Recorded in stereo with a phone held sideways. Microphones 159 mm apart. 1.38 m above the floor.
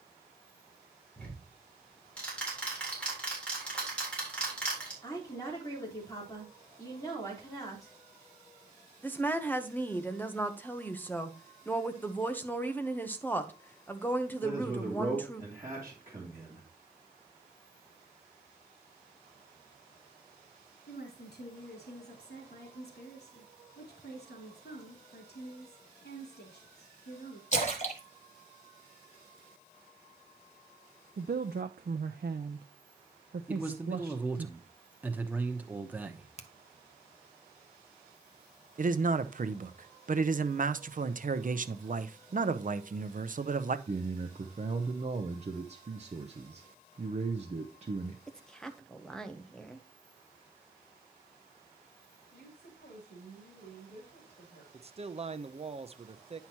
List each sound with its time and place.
1.2 s ticking: 5° left (ahead or behind), 3.5 m
5.0 s a woman speaking: 20° left (ahead or behind), 4 m
9.0 s a woman speaking: 10° left (ahead or behind), 0.9 m
14.4 s a man speaking: 20° right (ahead or behind), 2.5 m
20.9 s a woman speaking: 75° left (ahead or behind), 3 m
27.5 s a splash: 45° left (ahead or behind), 1.7 m
31.2 s a woman speaking: 65° right (ahead or behind), 0.5 m
33.5 s a man speaking: 10° right (ahead or behind), 0.9 m
36.4 s a finger snap: 40° left (ahead or behind), 0.8 m
38.8 s a man speaking: 50° right (ahead or behind), 0.6 m
43.9 s a man speaking: 40° right (ahead or behind), 0.7 m
48.3 s a woman speaking: 5° left (ahead or behind), 0.9 m
52.3 s a woman speaking: 90° left, 3.5 m
54.7 s a man speaking: 40° right (ahead or behind), 0.6 m